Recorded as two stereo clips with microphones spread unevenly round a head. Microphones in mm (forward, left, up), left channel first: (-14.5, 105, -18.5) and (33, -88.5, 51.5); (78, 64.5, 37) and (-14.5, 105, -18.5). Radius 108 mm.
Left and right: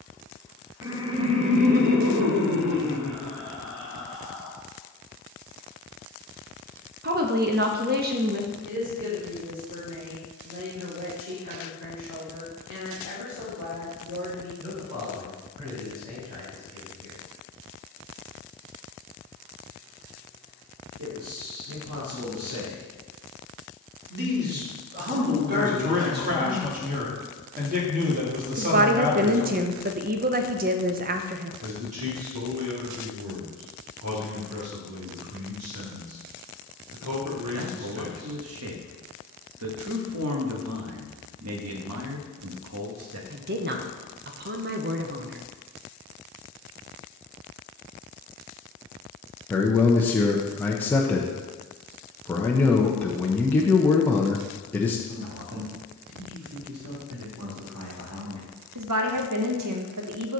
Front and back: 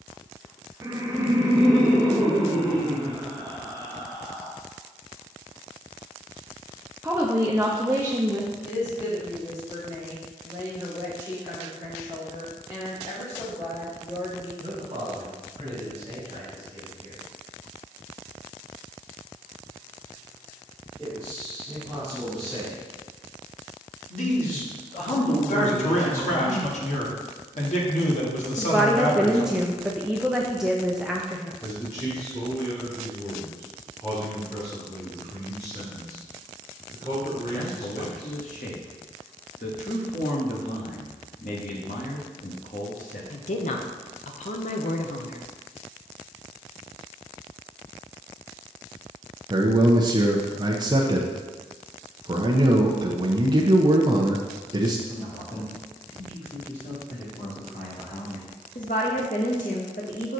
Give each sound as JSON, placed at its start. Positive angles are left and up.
{"t": 0.8, "sound": "laughter", "azimuth_deg": -165, "distance_m": 1.0}
{"t": 7.0, "sound": "a woman speaking", "azimuth_deg": -125, "distance_m": 0.8}
{"t": 8.6, "sound": "a woman speaking", "azimuth_deg": -75, "distance_m": 3.5}
{"t": 14.6, "sound": "a man speaking", "azimuth_deg": -135, "distance_m": 4.0}
{"t": 21.0, "sound": "a man speaking", "azimuth_deg": -105, "distance_m": 2.0}
{"t": 24.1, "sound": "a man speaking", "azimuth_deg": -35, "distance_m": 3.0}
{"t": 25.5, "sound": "a man speaking", "azimuth_deg": -25, "distance_m": 1.9}
{"t": 28.6, "sound": "a woman speaking", "azimuth_deg": -135, "distance_m": 0.6}
{"t": 31.6, "sound": "a man speaking", "azimuth_deg": -90, "distance_m": 2.5}
{"t": 37.5, "sound": "a man speaking", "azimuth_deg": -55, "distance_m": 1.3}
{"t": 43.3, "sound": "a woman speaking", "azimuth_deg": -35, "distance_m": 0.9}
{"t": 49.5, "sound": "a man speaking", "azimuth_deg": 175, "distance_m": 0.7}
{"t": 55.1, "sound": "a man speaking", "azimuth_deg": -60, "distance_m": 2.0}
{"t": 58.8, "sound": "a woman speaking", "azimuth_deg": -75, "distance_m": 0.9}